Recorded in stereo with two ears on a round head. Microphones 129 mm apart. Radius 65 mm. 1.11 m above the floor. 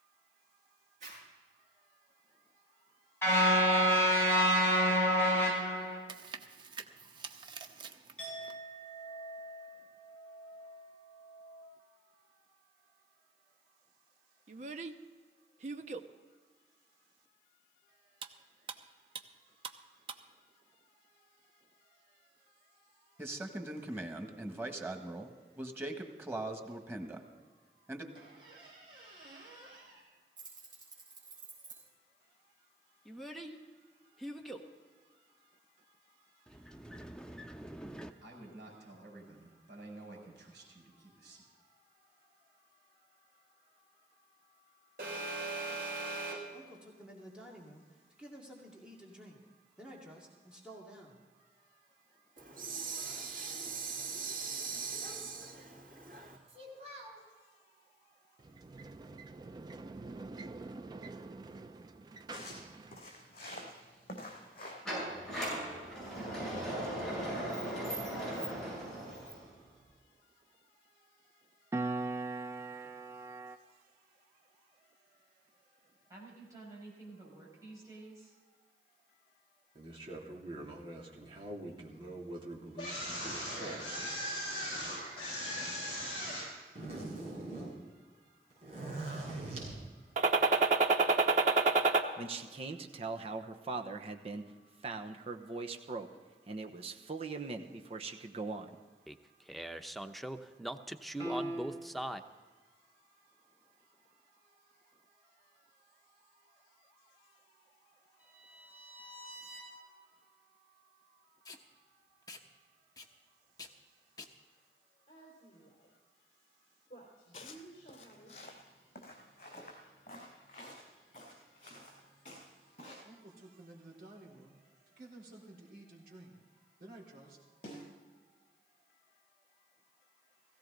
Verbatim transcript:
You ready? Here we go. His second in command and vice admiral was Jacob Claes Dorpenda, and it... You ready? Here we go. I would not tell everyone, but I know I can trust you to keep a secret. Uncle took them into the dining room to give them something to eat and drink. Then I dressed and stole down. Haven't you done anything but work these days? In this chapter, we are not asking how we can know whether a belief is true or false. When she came to tell how her father had been found, her voice broke, and it was fully a minute before she could go on. Take care, Sancho, not to chew on both sides. Took them into the dining room to give them something to eat and drink. Then I dressed.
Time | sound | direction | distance
1.0 | a zipper | 55° right (ahead or behind) | 7.5 m
3.2 | a car horn | 20° left (ahead or behind) | 5 m
6.1 | chewing | 35° right (ahead or behind) | 0.7 m
8.2 | a clink | 10° left (ahead or behind) | 9 m
14.5 | a child speaking | 50° right (ahead or behind) | 0.9 m
18.2 | cutlery clinking | 35° right (ahead or behind) | 0.8 m
23.2 | a man speaking | 15° right (ahead or behind) | 1.6 m
28.1 | a squeak | 30° right (ahead or behind) | 4.5 m
30.4 | keys jangling | 30° right (ahead or behind) | 5 m
33.0 | a child speaking | centre (ahead or behind) | 1.1 m
36.5 | a sliding door | 5° left (ahead or behind) | 0.6 m
38.2 | a man speaking | 75° right (ahead or behind) | 5.5 m
45.0 | an alarm | 65° right (ahead or behind) | 4 m
46.5 | a man speaking | 5° right (ahead or behind) | 2 m
52.4 | a hiss | 65° right (ahead or behind) | 2.5 m
56.5 | a child speaking | 40° right (ahead or behind) | 4.5 m
58.4 | a sliding door | 30° right (ahead or behind) | 0.6 m
62.3 | footsteps | 50° left (ahead or behind) | 5 m
64.8 | a sliding door | 5° left (ahead or behind) | 7.5 m
71.7 | a piano | 15° right (ahead or behind) | 0.5 m
76.1 | a woman speaking | 20° right (ahead or behind) | 6 m
79.8 | a man speaking | 35° right (ahead or behind) | 3 m
82.8 | a scream | 35° left (ahead or behind) | 6 m
86.8 | a zipper | 40° right (ahead or behind) | 6.5 m
90.2 | a gunshot | 50° right (ahead or behind) | 1.0 m
92.2 | a man speaking | 40° right (ahead or behind) | 1.0 m
99.1 | a man speaking | centre (ahead or behind) | 0.7 m
101.2 | a piano | 25° right (ahead or behind) | 1.3 m
108.2 | a violin | 15° right (ahead or behind) | 8 m
111.5 | tape being pulled | 25° left (ahead or behind) | 1.0 m
115.1 | a woman speaking | 40° left (ahead or behind) | 3.5 m
117.3 | footsteps | 40° left (ahead or behind) | 1.6 m
123.0 | a man speaking | 65° right (ahead or behind) | 4 m
127.6 | a snare drum | 40° left (ahead or behind) | 5.5 m